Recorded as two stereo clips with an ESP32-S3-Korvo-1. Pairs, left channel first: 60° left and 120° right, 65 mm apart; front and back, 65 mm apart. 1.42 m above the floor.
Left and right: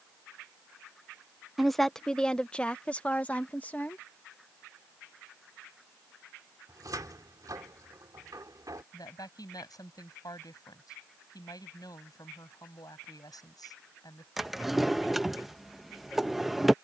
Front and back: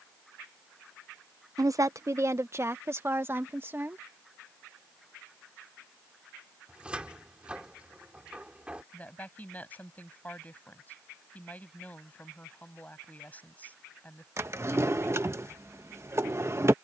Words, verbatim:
And is that to be the end of Jack as far as I'm concerned? That Becky meant something far different. He might have known from her humble acquiescence and the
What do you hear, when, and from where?
1.6 s a woman speaking: 150° left; by 4.0 s 125° left
6.7 s a cupboard door: 105° right
8.9 s a woman speaking: 65° left
14.4 s a drawer: 150° left